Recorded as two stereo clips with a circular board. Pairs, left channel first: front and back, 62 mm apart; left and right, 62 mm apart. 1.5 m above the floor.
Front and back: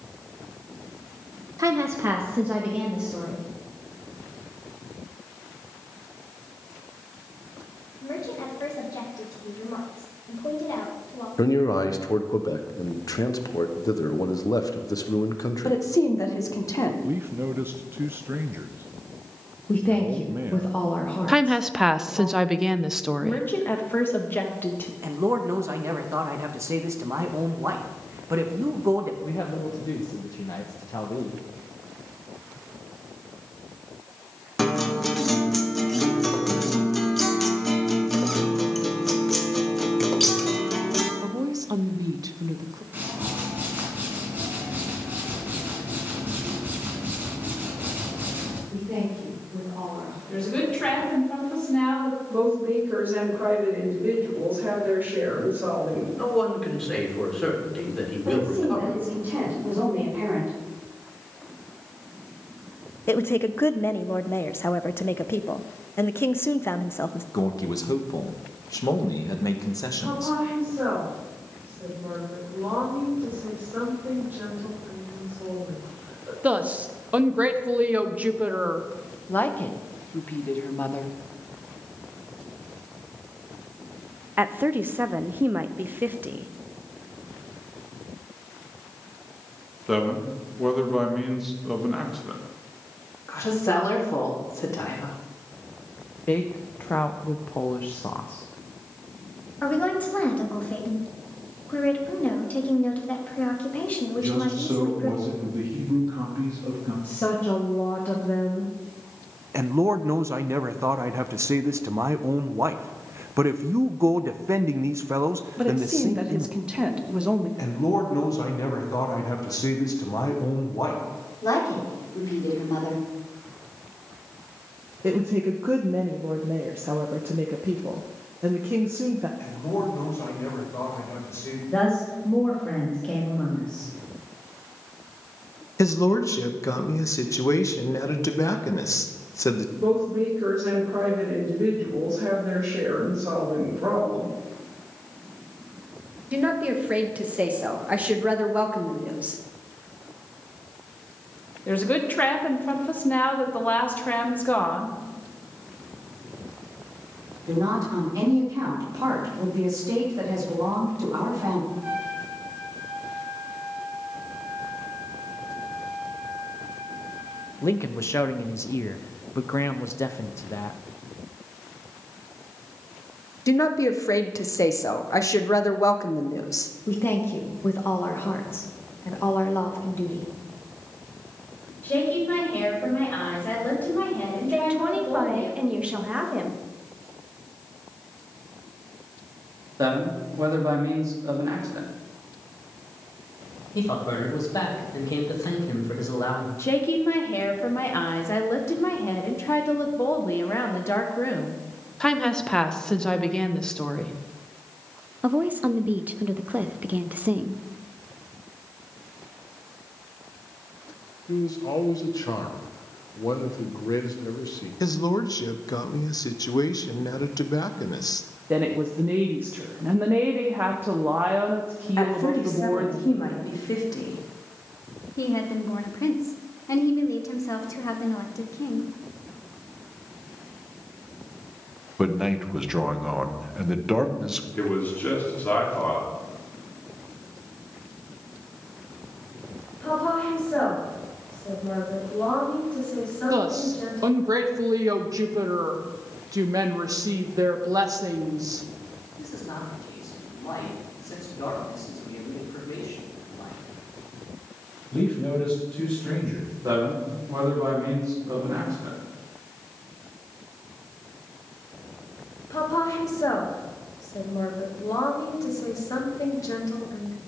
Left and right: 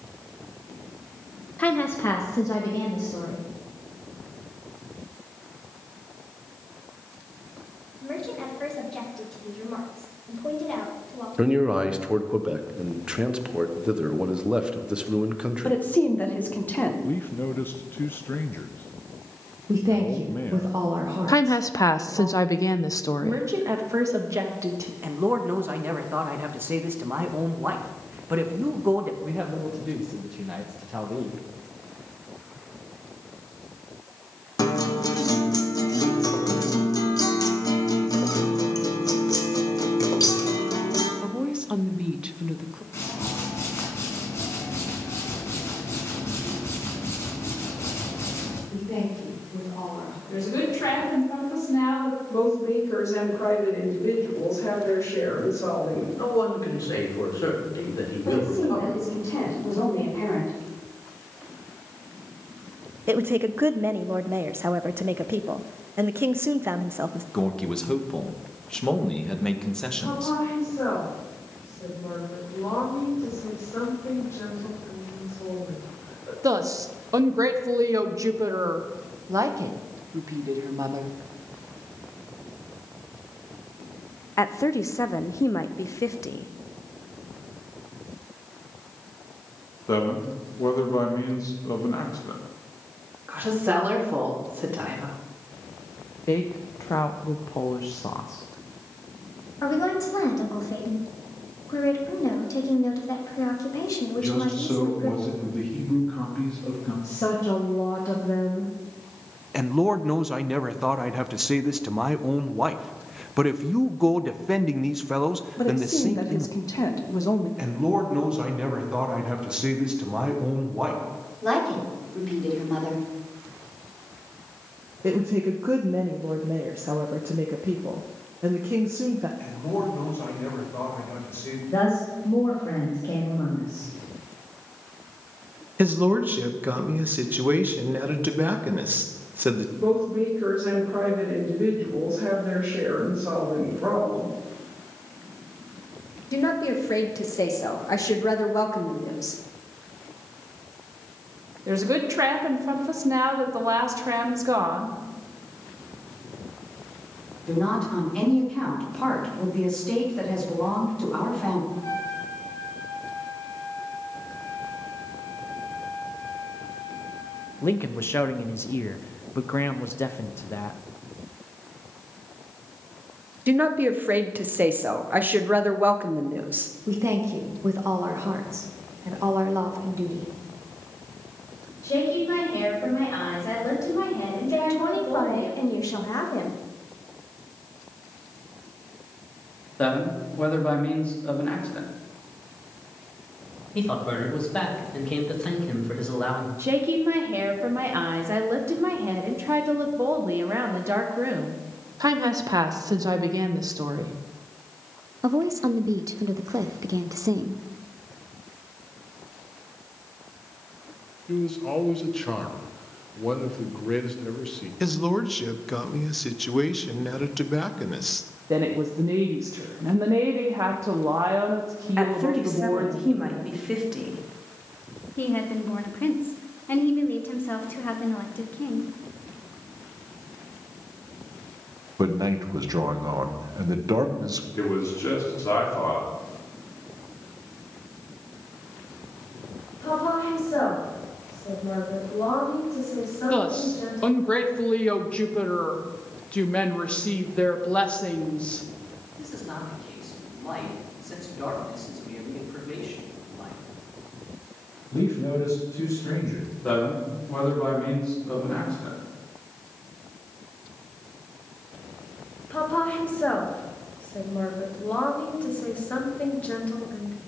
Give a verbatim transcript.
Time has passed since I began this story. The merchant at first objected to these remarks and pointed out to all... Turn your eyes toward Quebec and transport thither what is left of this ruined country. But it seemed that his content... Leif noticed two strangers. We thank you man. with all our hearts. Time has passed since I began this story. The merchant at first objected to... And Lord knows I never thought I'd have to say this to my own wife. But if you go to... We have little to do, said the two knights to tell Leif. On the beach under the cliff. We thank you with all our hearts. There's a good trend in front of us now. Both makers and private individuals have their share in solving. No one can say for a certainty that he will recover. It seemed that his intent was only apparent. It would take a good many Lord Mayors, however, to make a people, and the king soon found himself with... Gorky was hopeful. Smolny had made concessions. Papa himself, said Margaret, longing to say something gentle and consoling. Thus, ungratefully, O Jupiter. Like it, repeated her mother. At thirty-seven, he might be fifty. Seven, whether by means of an accident. Got a cellar full, said Diana. Baked trout with Polish sauce. Are we going to land, Uncle Phaeton? queried Bruno, taking note of that preoccupation which Just might easily so was it with the Hebrew copies of God. Such a lot of them. And Lord knows I never thought I'd have to say this to my own wife. But if you go defending these fellows, but then it the seemed that his content was only... And Lord knows I never thought I'd have to say this to my own wife. Like it, repeated her mother. It would take a good many Lord Mayors, however, to make a people. And the king soon found... And Lord knows I never thought I'd have to say... Thus, more friends came among us. His lordship got me a situation at a tobacconist's, said the... Both bakers and private individuals have their share in solving the problem. Do not be afraid to say so. I should rather welcome the news. There's a good tramp in front of us now that the last tram is gone. Do not on any account part with the estate that has belonged to our family. Lincoln was shouting in his ear, but Graham was deafened to that. Do not be afraid to say so. I should rather welcome the news. We thank you with all our hearts and all our love and duty. Shaking my hair from my eyes, I lifted my head and drank twenty-five, and you shall have him. Seven, whether by means of an accident. He thought Bernard was back and came to thank him for his allowance. Shaking my hair from my eyes, I lifted my head and tried to look boldly around the dark room. Time has passed since I began this story. A voice on the beach under the cliff began to sing. He was always a charmer, one of the greatest ever seen. His lordship got me a situation at a tobacconist's. Then it was the Navy's turn, and the Navy had to lie on its heel above the boards. He might be fifty. He had been born a prince, and he believed himself to have been elected king. But night was drawing on, and the darkness... It was just as I thought. Papa himself, said Margaret, longing to say something. Thus, gentle. Ungratefully, O Jupiter, do men receive their blessings. This is not the case in life, since darkness is merely a privation of life. Leif noticed two strangers, seven, whether by means of an accident. Papa himself, said Margaret, longing to say something gentle and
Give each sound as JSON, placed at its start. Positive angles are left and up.
{"t": 1.6, "sound": "a woman speaking", "azimuth_deg": 155, "distance_m": 0.9}
{"t": 8.0, "sound": "a woman speaking", "azimuth_deg": 10, "distance_m": 2.0}
{"t": 11.4, "sound": "a man speaking", "azimuth_deg": -15, "distance_m": 0.8}
{"t": 15.6, "sound": "a woman speaking", "azimuth_deg": 30, "distance_m": 1.3}
{"t": 17.0, "sound": "a man speaking", "azimuth_deg": 135, "distance_m": 0.6}
{"t": 19.7, "sound": "a woman speaking", "azimuth_deg": -60, "distance_m": 1.1}
{"t": 21.3, "sound": "a woman speaking", "azimuth_deg": 100, "distance_m": 0.6}
{"t": 23.2, "sound": "a woman speaking", "azimuth_deg": -55, "distance_m": 1.5}
{"t": 25.0, "sound": "a man speaking", "azimuth_deg": -140, "distance_m": 1.2}
{"t": 29.2, "sound": "a man speaking", "azimuth_deg": -15, "distance_m": 1.2}
{"t": 34.6, "sound": "a guitar", "azimuth_deg": 85, "distance_m": 1.2}
{"t": 41.2, "sound": "a woman speaking", "azimuth_deg": -165, "distance_m": 0.8}
{"t": 42.9, "sound": "a whoosh", "azimuth_deg": 125, "distance_m": 3.0}
{"t": 48.7, "sound": "a woman speaking", "azimuth_deg": 125, "distance_m": 5.0}
{"t": 50.3, "sound": "a woman speaking", "azimuth_deg": 75, "distance_m": 4.5}
{"t": 52.3, "sound": "a woman speaking", "azimuth_deg": 120, "distance_m": 6.0}
{"t": 56.2, "sound": "a man speaking", "azimuth_deg": 85, "distance_m": 3.5}
{"t": 58.2, "sound": "a woman speaking", "azimuth_deg": 120, "distance_m": 6.0}
{"t": 63.1, "sound": "a woman speaking", "azimuth_deg": -45, "distance_m": 0.6}
{"t": 67.3, "sound": "a man speaking", "azimuth_deg": 10, "distance_m": 1.1}
{"t": 70.0, "sound": "a woman speaking", "azimuth_deg": 125, "distance_m": 5.5}
{"t": 76.4, "sound": "a woman speaking", "azimuth_deg": -115, "distance_m": 1.0}
{"t": 79.3, "sound": "a woman speaking", "azimuth_deg": -60, "distance_m": 1.0}
{"t": 84.4, "sound": "a woman speaking", "azimuth_deg": 125, "distance_m": 0.6}
{"t": 89.9, "sound": "a man speaking", "azimuth_deg": 95, "distance_m": 1.3}
{"t": 93.3, "sound": "a woman speaking", "azimuth_deg": -35, "distance_m": 3.0}
{"t": 96.3, "sound": "a woman speaking", "azimuth_deg": 60, "distance_m": 0.7}
{"t": 99.6, "sound": "a woman speaking", "azimuth_deg": 65, "distance_m": 2.0}
{"t": 104.2, "sound": "a man speaking", "azimuth_deg": 165, "distance_m": 2.5}
{"t": 107.0, "sound": "a woman speaking", "azimuth_deg": 55, "distance_m": 1.8}
{"t": 109.5, "sound": "a man speaking", "azimuth_deg": -175, "distance_m": 0.5}
{"t": 115.6, "sound": "a woman speaking", "azimuth_deg": 105, "distance_m": 1.4}
{"t": 117.6, "sound": "a man speaking", "azimuth_deg": -15, "distance_m": 1.5}
{"t": 121.4, "sound": "a woman speaking", "azimuth_deg": 5, "distance_m": 4.5}
{"t": 125.0, "sound": "a woman speaking", "azimuth_deg": -135, "distance_m": 0.8}
{"t": 129.4, "sound": "a man speaking", "azimuth_deg": 40, "distance_m": 5.5}
{"t": 131.7, "sound": "a woman speaking", "azimuth_deg": 70, "distance_m": 2.0}
{"t": 135.8, "sound": "a man speaking", "azimuth_deg": -30, "distance_m": 1.1}
{"t": 139.8, "sound": "a woman speaking", "azimuth_deg": -150, "distance_m": 2.5}
{"t": 146.3, "sound": "a woman speaking", "azimuth_deg": 115, "distance_m": 1.4}
{"t": 151.7, "sound": "a woman speaking", "azimuth_deg": -60, "distance_m": 1.5}
{"t": 157.5, "sound": "a woman speaking", "azimuth_deg": 165, "distance_m": 3.0}
{"t": 161.7, "sound": "a trumpet", "azimuth_deg": 120, "distance_m": 2.5}
{"t": 167.6, "sound": "a man speaking", "azimuth_deg": 40, "distance_m": 0.5}
{"t": 173.5, "sound": "a woman speaking", "azimuth_deg": -30, "distance_m": 0.8}
{"t": 176.9, "sound": "a woman speaking", "azimuth_deg": -50, "distance_m": 1.8}
{"t": 181.8, "sound": "a woman speaking", "azimuth_deg": 60, "distance_m": 6.0}
{"t": 184.5, "sound": "a woman speaking", "azimuth_deg": 110, "distance_m": 1.8}
{"t": 189.8, "sound": "a man speaking", "azimuth_deg": 160, "distance_m": 2.5}
{"t": 193.8, "sound": "a man speaking", "azimuth_deg": 20, "distance_m": 2.5}
{"t": 196.6, "sound": "a woman speaking", "azimuth_deg": -45, "distance_m": 1.1}
{"t": 202.0, "sound": "a woman speaking", "azimuth_deg": -80, "distance_m": 1.1}
{"t": 205.2, "sound": "a woman speaking", "azimuth_deg": -115, "distance_m": 0.6}
{"t": 211.3, "sound": "a man speaking", "azimuth_deg": 10, "distance_m": 1.4}
{"t": 214.8, "sound": "a man speaking", "azimuth_deg": 0, "distance_m": 0.7}
{"t": 218.5, "sound": "a woman speaking", "azimuth_deg": -125, "distance_m": 0.8}
{"t": 222.0, "sound": "a woman speaking", "azimuth_deg": -10, "distance_m": 2.5}
{"t": 225.2, "sound": "a woman speaking", "azimuth_deg": 35, "distance_m": 1.3}
{"t": 232.0, "sound": "a man speaking", "azimuth_deg": -100, "distance_m": 1.0}
{"t": 234.5, "sound": "a man speaking", "azimuth_deg": 60, "distance_m": 3.0}
{"t": 239.8, "sound": "a woman speaking", "azimuth_deg": 70, "distance_m": 4.5}
{"t": 243.3, "sound": "a woman speaking", "azimuth_deg": 160, "distance_m": 1.4}
{"t": 249.2, "sound": "a man speaking", "azimuth_deg": 0, "distance_m": 5.0}
{"t": 254.9, "sound": "a man speaking", "azimuth_deg": 80, "distance_m": 6.5}
{"t": 256.6, "sound": "a man speaking", "azimuth_deg": 155, "distance_m": 6.5}
{"t": 262.5, "sound": "a woman speaking", "azimuth_deg": 25, "distance_m": 2.0}